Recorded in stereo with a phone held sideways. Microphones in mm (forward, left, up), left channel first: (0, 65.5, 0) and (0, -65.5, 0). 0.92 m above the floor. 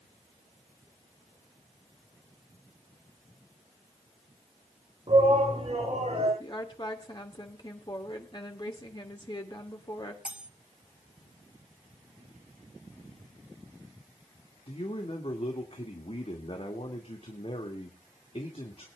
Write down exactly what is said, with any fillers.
The archwag Samson came forward, and embracing him as he had done before. Do you remember little Kitty Wheaton that I wanted you to marry eight and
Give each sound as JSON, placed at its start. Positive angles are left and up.
{"t": 5.1, "sound": "a shout", "side_deg": -50, "distance_m": 5.0}
{"t": 6.4, "sound": "a woman speaking", "side_deg": 35, "distance_m": 1.9}
{"t": 10.2, "sound": "cutlery clinking", "side_deg": -10, "distance_m": 0.9}
{"t": 14.7, "sound": "a man speaking", "side_deg": 45, "distance_m": 2.0}